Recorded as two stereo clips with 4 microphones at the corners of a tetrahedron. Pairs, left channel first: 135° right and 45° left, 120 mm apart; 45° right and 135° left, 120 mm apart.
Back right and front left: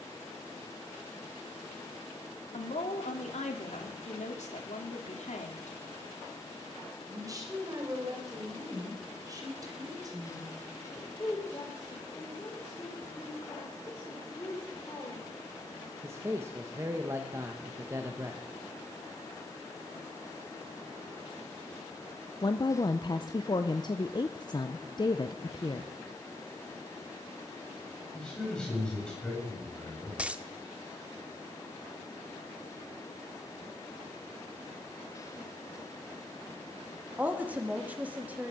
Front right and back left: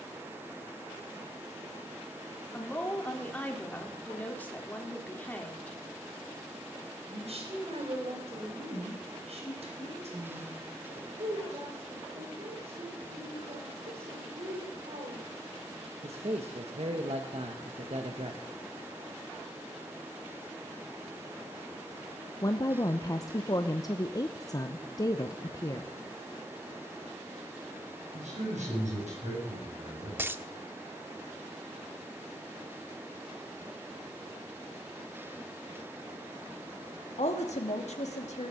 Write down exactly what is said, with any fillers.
A mole on the eyebrow denotes that one would be hanged. When she and I were left alone, she turned to me. Hey, Doctor, I want to be uh, it's a blue mole. His face was very like that at the dead of breath. One by one passed before him till the eighth son, David, appeared. The citizens expected me, David. All the tumultuous interior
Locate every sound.
2.5 s a woman speaking: 120° right, 3 m
7.1 s a woman speaking: 105° left, 4 m
10.9 s a woman speaking: 160° left, 5 m
16.0 s a man speaking: 110° left, 1.2 m
22.4 s a woman speaking: 95° right, 0.7 m
28.1 s a man speaking: 140° left, 8.5 m
30.2 s a dropped coin: 100° left, 0.7 m
37.2 s a woman speaking: 30° right, 2.5 m